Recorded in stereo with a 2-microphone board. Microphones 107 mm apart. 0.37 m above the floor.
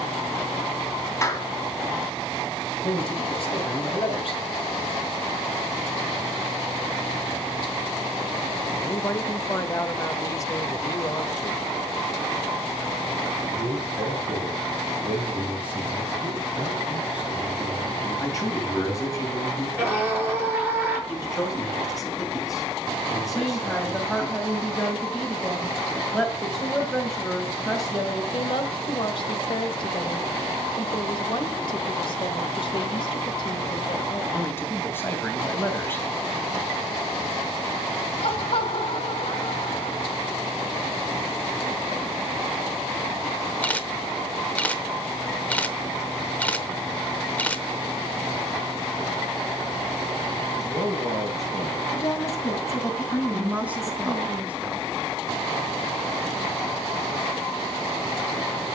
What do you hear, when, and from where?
1.2 s a clap: 25° left (ahead or behind), 3 m
2.8 s a man speaking: 55° left (ahead or behind), 3.5 m
8.8 s a man speaking: 30° left (ahead or behind), 0.9 m
13.5 s a man speaking: 15° right (ahead or behind), 6 m
18.2 s a man speaking: 30° left (ahead or behind), 4 m
19.8 s a scream: 20° right (ahead or behind), 6 m
21.1 s a man speaking: 30° left (ahead or behind), 4 m
23.4 s a woman speaking: centre (ahead or behind), 2 m
28.3 s a woman speaking: 50° left (ahead or behind), 1.3 m
34.3 s a man speaking: 20° left (ahead or behind), 3 m
38.2 s laughter: 65° left (ahead or behind), 3 m
43.6 s a camera shutter: 15° left (ahead or behind), 1.0 m
50.5 s a man speaking: 35° right (ahead or behind), 7 m
51.9 s a woman speaking: 30° left (ahead or behind), 3 m
53.3 s a woman speaking: 15° right (ahead or behind), 1.3 m